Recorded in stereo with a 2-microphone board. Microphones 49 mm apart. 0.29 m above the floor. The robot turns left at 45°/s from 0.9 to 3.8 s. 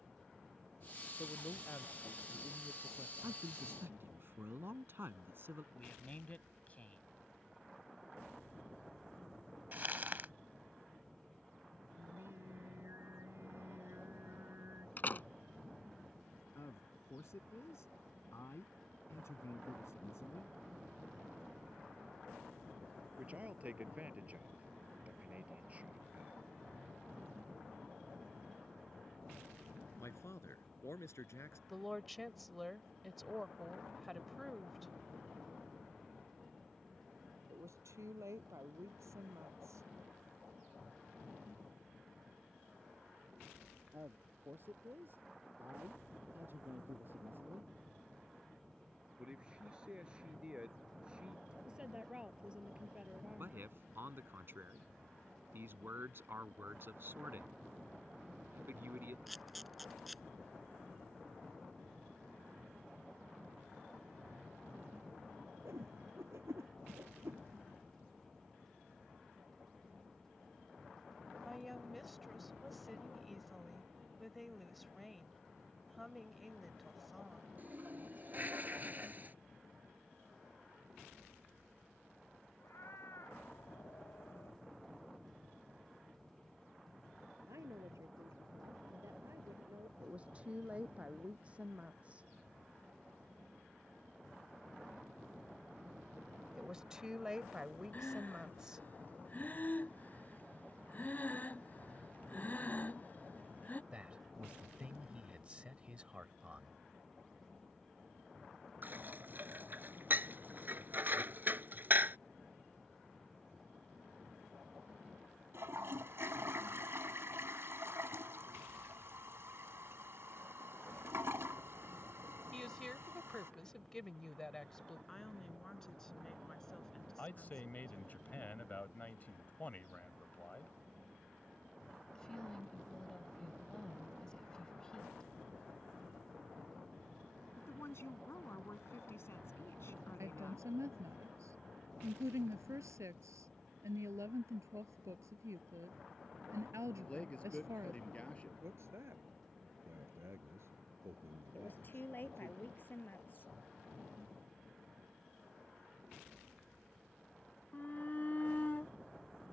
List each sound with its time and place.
1.2 s a man speaking: 75° left; by 3.1 s 15° right
3.2 s a man speaking: 65° right (ahead or behind); by 5.6 s 50° right (ahead or behind)
5.7 s a man speaking: 30° left (ahead or behind)
9.7 s crumpling: 40° right (ahead or behind)
11.9 s singing: 55° right (ahead or behind)
15.0 s a door slam: 40° left (ahead or behind)
16.6 s a man speaking: 65° left (ahead or behind)
23.2 s a man speaking: 30° right (ahead or behind)
30.0 s a man speaking: 65° left (ahead or behind)
31.7 s a woman speaking: centre (ahead or behind)
37.5 s a woman speaking: 75° right (ahead or behind)
43.9 s a man speaking: 45° right (ahead or behind)
49.2 s a man speaking: 20° right (ahead or behind)
51.6 s a woman speaking: 15° right (ahead or behind)
53.4 s a man speaking: 50° right (ahead or behind)
59.3 s a camera shutter: centre (ahead or behind)
65.7 s a whoosh: 65° right (ahead or behind)
71.4 s a woman speaking: centre (ahead or behind)
77.6 s a toilet flushing: 40° right (ahead or behind)
82.6 s a cat meowing: 65° left (ahead or behind)
87.5 s a woman speaking: 80° right
90.0 s a woman speaking: 25° right (ahead or behind)
96.6 s a woman speaking: 15° right (ahead or behind)
97.9 s breathing: 40° left (ahead or behind)
103.9 s a man speaking: 25° right (ahead or behind)
108.8 s dishes clattering: 40° right (ahead or behind)
115.5 s a toilet flushing: 55° right (ahead or behind)
122.5 s a woman speaking: 15° left (ahead or behind)
125.1 s a woman speaking: 10° left (ahead or behind)
127.2 s a man speaking: 35° left (ahead or behind)
132.2 s a woman speaking: 15° left (ahead or behind)
137.6 s a woman speaking: 60° left (ahead or behind)
140.2 s a woman speaking: 80° right
147.0 s a man speaking: 25° left (ahead or behind)
148.6 s a man speaking: 60° right (ahead or behind)
151.5 s a woman speaking: 40° left (ahead or behind)
157.7 s a shout: 35° left (ahead or behind)